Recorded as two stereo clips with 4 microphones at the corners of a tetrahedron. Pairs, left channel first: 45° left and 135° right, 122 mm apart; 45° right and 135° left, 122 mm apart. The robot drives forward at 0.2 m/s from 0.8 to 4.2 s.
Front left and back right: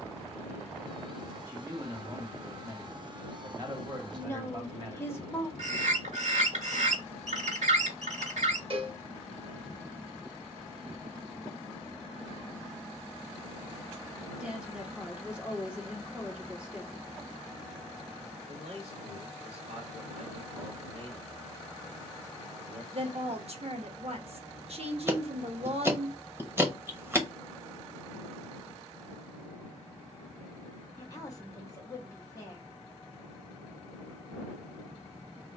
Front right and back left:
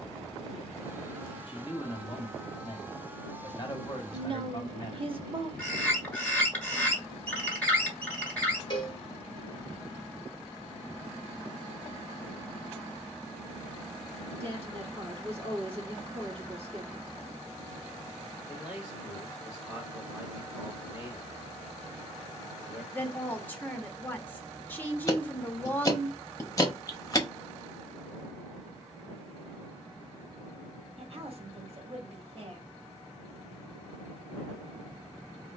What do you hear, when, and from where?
1.5 s a man speaking: 70° right, 1.7 m; by 5.1 s 90° right, 1.6 m
4.1 s a woman speaking: 110° left, 0.9 m
5.6 s a bird: 125° right, 1.4 m
8.7 s a cowbell: 95° right, 1.0 m
14.4 s a woman speaking: 145° left, 1.7 m
18.5 s a man speaking: 145° right, 1.7 m
22.9 s a woman speaking: 115° right, 1.0 m
25.1 s ticking: 75° right, 0.9 m
31.0 s a woman speaking: 105° left, 1.5 m